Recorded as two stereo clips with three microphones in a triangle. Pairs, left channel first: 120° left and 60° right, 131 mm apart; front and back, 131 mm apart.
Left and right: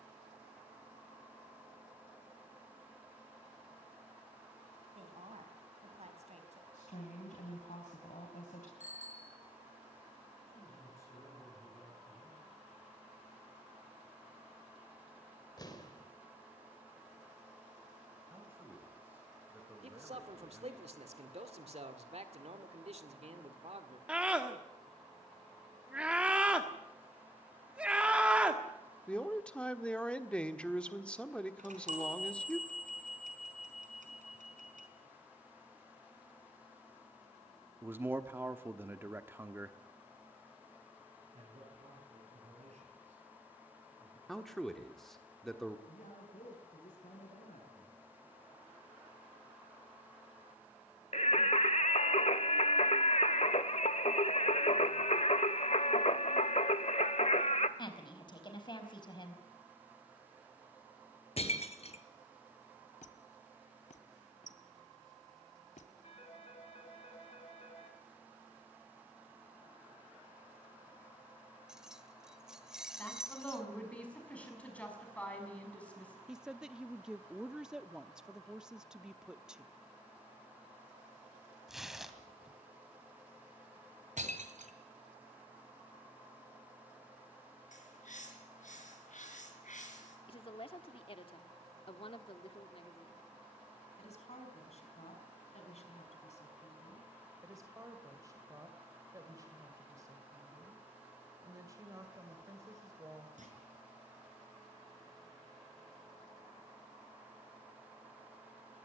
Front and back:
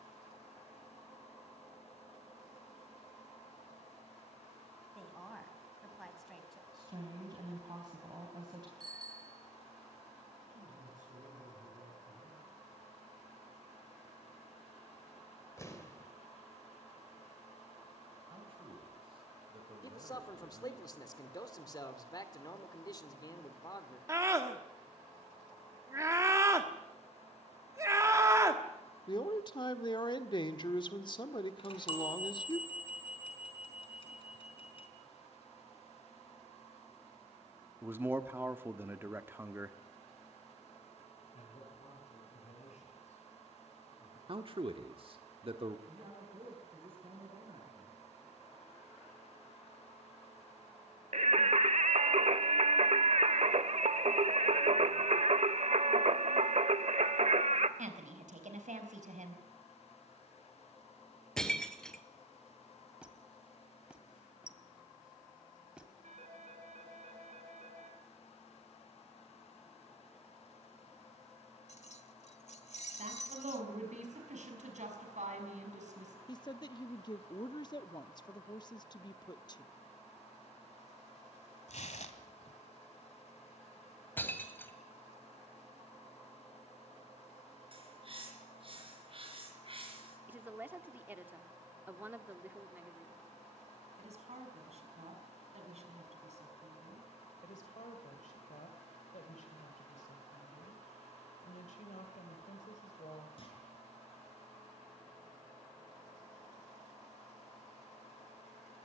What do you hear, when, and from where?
5.0 s a woman speaking: 90° right, 3.5 m
6.7 s a woman speaking: 125° left, 3 m
8.8 s a bicycle bell: 125° left, 5 m
10.5 s a man speaking: 170° right, 9.5 m
15.6 s an explosion: 65° left, 3 m
18.3 s a man speaking: 135° right, 3 m
19.8 s a man speaking: 55° right, 2 m
24.1 s a scream: 135° right, 1.3 m
29.1 s a man speaking: 40° left, 1.3 m
31.6 s a chime: 45° right, 4 m
37.8 s a man speaking: 120° right, 1.1 m
41.3 s a man speaking: 30° right, 9.5 m
44.3 s a man speaking: 155° right, 1.3 m
45.9 s a man speaking: 135° left, 7.5 m
51.1 s singing: 150° left, 0.9 m
57.8 s a woman speaking: 170° left, 4 m
61.4 s breaking glass: 85° left, 1.5 m
63.0 s a squeak: 100° left, 1.4 m
66.0 s a phone ringing: 160° left, 4.5 m
71.7 s keys jangling: 25° left, 1.3 m
73.0 s a woman speaking: 160° right, 5.5 m
76.3 s a woman speaking: 20° left, 0.8 m
81.7 s tearing paper: 30° left, 1.9 m
84.2 s breaking glass: 75° right, 1.8 m
87.7 s a bird: 135° left, 4 m
90.3 s a woman speaking: 110° left, 1.2 m
94.0 s a woman speaking: 150° left, 4.5 m
97.4 s a woman speaking: 5° left, 2 m
103.4 s a clunk: 45° right, 6 m